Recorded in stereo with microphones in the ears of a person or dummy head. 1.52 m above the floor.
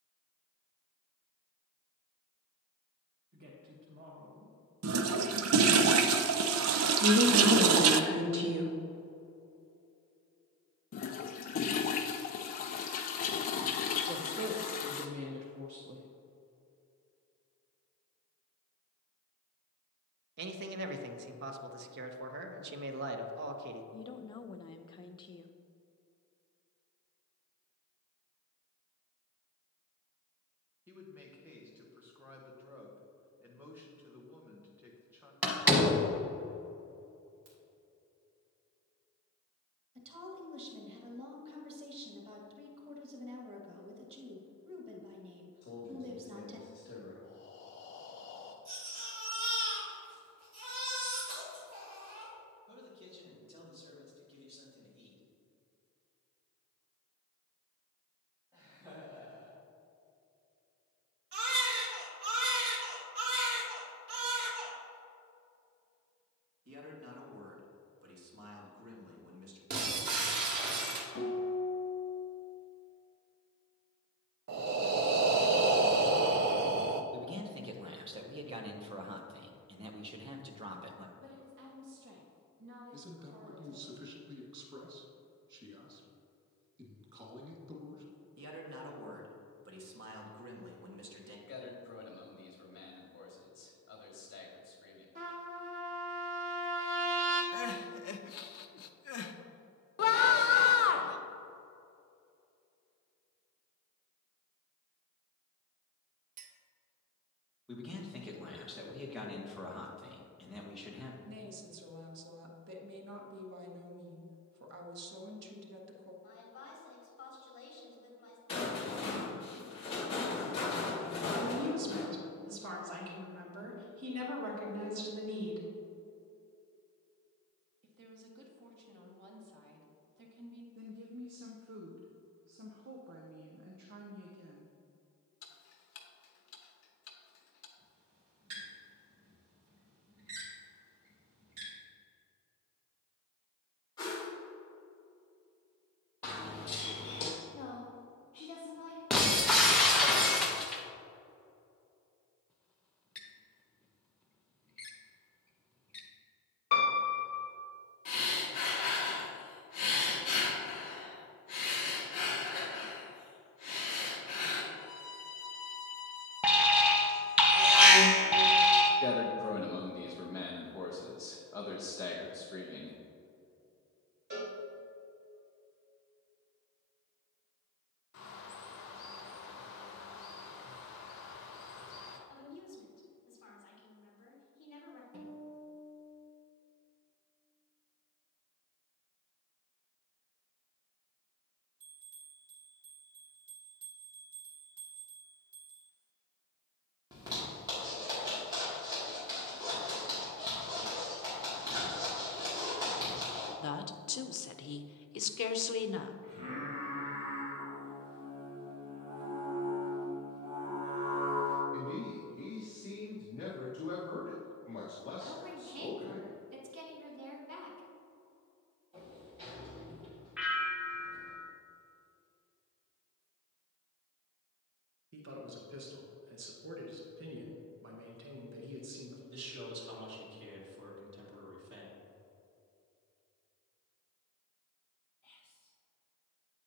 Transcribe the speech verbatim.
get to tomorrow. Leave anything happening to you. What's this? He demanded hoarsely. Anything and everything seemed possible to secure it for her, and she made light of all Katie. You don't know when I am kind to you. He would make haste to prescribe a drug and motion to the woman to take the child. A tall Englishman had a long conversation about three quarters of an hour ago with a Jew, Reuben by name, Soldiers who lives not ten. Go to the kitchen and tell the servants to give you something to eat. He uttered not a word, but he smiled grimly when Mister We began to think at last that we had got in for a hot thing, and that we should have to drop it. But it was Adam's strength, not his. Isn't that what you sufficiently express? She asked, in calling it the worst. He uttered not a word, but he smiled grimly when Mister Dent gathered prone among these were men and horses. Others staggered, screaming. We began to think at last that we had got in for a hot thing, and that we should have. Nay, said Sir Lancelot, that may not be by no mean, for I was so entreated at the court. My advice and expostulations with my amusement, as far as I can remember, he never recognized the need. If there is a good fortune on one side, there can be. Then give me some food, some hope, I mean, and try me again. Gathered prone among these were men and horses. Others staggered, screaming. Amusement, as far as I can remember, he never recognized. That, too, said he, is scarcely enough. Indeed, he seemed never to have heard it, much less I'll bring cake for her. It's getting her there back. He thought it was a pistol, and supported his opinion by maintaining that he had seen the... This shows how much he cared for contemporary fame.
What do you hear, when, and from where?
3.3 s a woman speaking: 50° right (ahead or behind), 1.2 m
4.8 s a toilet flushing: 85° right, 0.5 m
7.0 s a woman speaking: 70° right (ahead or behind), 1.5 m
10.9 s a toilet flushing: 50° left (ahead or behind), 0.5 m
14.1 s a woman speaking: 40° right (ahead or behind), 0.8 m
20.4 s a man speaking: 65° right (ahead or behind), 0.9 m
23.9 s a woman speaking: 30° left (ahead or behind), 0.6 m
30.9 s a man speaking: 10° right (ahead or behind), 1.3 m
35.4 s a door slam: 15° right (ahead or behind), 1.2 m
37.5 s a ringtone: 60° right (ahead or behind), 2.5 m
40.0 s a woman speaking: 35° right (ahead or behind), 1.8 m
45.6 s a man speaking: 60° left (ahead or behind), 2.5 m
47.2 s breathing: 60° left (ahead or behind), 1.1 m
48.6 s a baby crying: 40° right (ahead or behind), 2.5 m
52.7 s a man speaking: 30° right (ahead or behind), 2 m
58.5 s laughter: 15° right (ahead or behind), 2 m
61.3 s a baby crying: 60° right (ahead or behind), 2.5 m
66.7 s a man speaking: 85° right, 2 m
69.7 s breaking glass: 55° right (ahead or behind), 2.0 m
71.2 s a guitar: 60° left (ahead or behind), 3 m
74.5 s breathing: 55° right (ahead or behind), 0.6 m
77.1 s a man speaking: 25° right (ahead or behind), 0.6 m
81.2 s a woman speaking: 70° right (ahead or behind), 1.1 m
82.9 s a man speaking: 30° right (ahead or behind), 1.7 m
88.4 s a man speaking: 65° right (ahead or behind), 1.6 m
91.5 s a man speaking: 65° left (ahead or behind), 2 m
95.2 s a trumpet: 45° right (ahead or behind), 1.3 m
97.5 s crying: 70° left (ahead or behind), 0.7 m
100.0 s a scream: 55° left (ahead or behind), 0.9 m
106.4 s a clink: 45° right (ahead or behind), 0.7 m
107.7 s a man speaking: 5° left (ahead or behind), 1.6 m
111.2 s a woman speaking: 70° right (ahead or behind), 1.5 m
116.2 s a woman speaking: 60° left (ahead or behind), 3 m
118.5 s a rattle: 30° left (ahead or behind), 1.9 m
121.3 s a woman speaking: 85° right, 2.5 m
127.8 s a woman speaking: 65° right (ahead or behind), 1.8 m
130.8 s a woman speaking: 55° right (ahead or behind), 0.6 m
135.4 s ticking: 75° left (ahead or behind), 1.1 m
137.8 s a squeak: 75° right (ahead or behind), 2.5 m
144.0 s a whoosh: 25° left (ahead or behind), 2 m
146.2 s running footsteps: 15° left (ahead or behind), 2.5 m; by 147.3 s 40° left (ahead or behind), 2 m
147.5 s a woman speaking: 45° left (ahead or behind), 1.2 m
149.1 s breaking glass: 5° left (ahead or behind), 0.9 m
152.5 s a squeak: 5° left (ahead or behind), 0.9 m
156.7 s a piano: 55° left (ahead or behind), 1.9 m
158.1 s breathing: 45° left (ahead or behind), 1.8 m
164.7 s a violin: 65° left (ahead or behind), 2.5 m
166.4 s an alarm: 5° right (ahead or behind), 0.8 m
169.0 s a man speaking: 20° left (ahead or behind), 1.0 m
174.3 s a cowbell: 50° right (ahead or behind), 2.5 m
178.1 s a bird: 70° left (ahead or behind), 1.4 m
182.3 s a woman speaking: 55° left (ahead or behind), 2 m
185.1 s a guitar: 40° right (ahead or behind), 1.5 m
191.8 s a bell: 65° right (ahead or behind), 1.7 m
197.1 s a zipper: 20° right (ahead or behind), 2.5 m
203.6 s a woman speaking: 65° left (ahead or behind), 0.7 m
206.2 s singing: 30° right (ahead or behind), 2 m
211.7 s a man speaking: 50° left (ahead or behind), 1.5 m
215.2 s a woman speaking: 90° right, 2.5 m
218.9 s a sliding door: 25° right (ahead or behind), 2.5 m
220.4 s a bell: centre (ahead or behind), 0.9 m
225.1 s a man speaking: 65° right (ahead or behind), 0.9 m
229.3 s a man speaking: 70° right (ahead or behind), 2.5 m
235.2 s whispering: 15° left (ahead or behind), 1.8 m